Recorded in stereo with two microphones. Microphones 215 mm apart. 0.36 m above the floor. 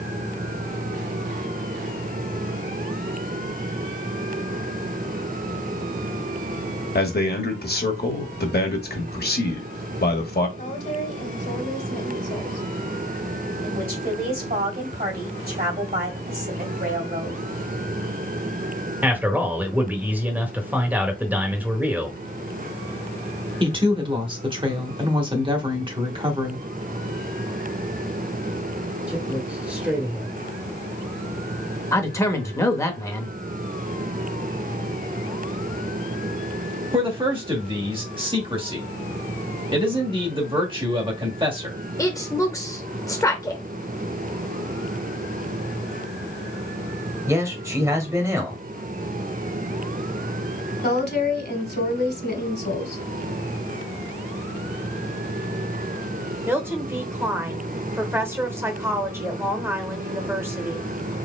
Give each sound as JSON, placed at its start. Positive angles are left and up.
{"t": 7.0, "sound": "a man speaking", "side_deg": 50, "distance_m": 1.2}
{"t": 10.6, "sound": "a woman speaking", "side_deg": 45, "distance_m": 2.0}
{"t": 13.6, "sound": "a woman speaking", "side_deg": -45, "distance_m": 2.5}
{"t": 19.0, "sound": "a man speaking", "side_deg": -10, "distance_m": 1.3}
{"t": 23.6, "sound": "a woman speaking", "side_deg": -25, "distance_m": 1.0}
{"t": 29.1, "sound": "a man speaking", "side_deg": -5, "distance_m": 1.3}
{"t": 31.9, "sound": "a man speaking", "side_deg": 15, "distance_m": 0.9}
{"t": 36.9, "sound": "a man speaking", "side_deg": -25, "distance_m": 1.2}
{"t": 42.0, "sound": "a woman speaking", "side_deg": 15, "distance_m": 1.1}
{"t": 47.3, "sound": "a man speaking", "side_deg": -15, "distance_m": 1.3}
{"t": 50.8, "sound": "a woman speaking", "side_deg": 55, "distance_m": 1.7}
{"t": 56.5, "sound": "a woman speaking", "side_deg": -10, "distance_m": 0.9}